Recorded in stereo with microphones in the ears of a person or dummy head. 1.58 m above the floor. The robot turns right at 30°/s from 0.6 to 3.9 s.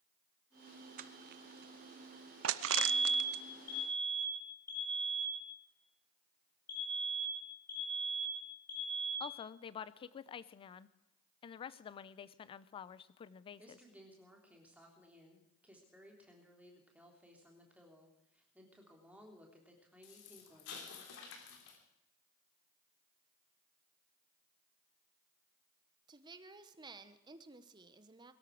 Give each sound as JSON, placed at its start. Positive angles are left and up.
{"t": 1.0, "sound": "crushing", "side_deg": -50, "distance_m": 0.7}
{"t": 2.7, "sound": "a fire alarm", "azimuth_deg": 85, "distance_m": 5.5}
{"t": 9.2, "sound": "a woman speaking", "side_deg": 30, "distance_m": 0.6}
{"t": 13.6, "sound": "a woman speaking", "side_deg": -5, "distance_m": 3.0}
{"t": 20.0, "sound": "an explosion", "side_deg": 75, "distance_m": 3.0}
{"t": 26.1, "sound": "a woman speaking", "side_deg": -25, "distance_m": 1.1}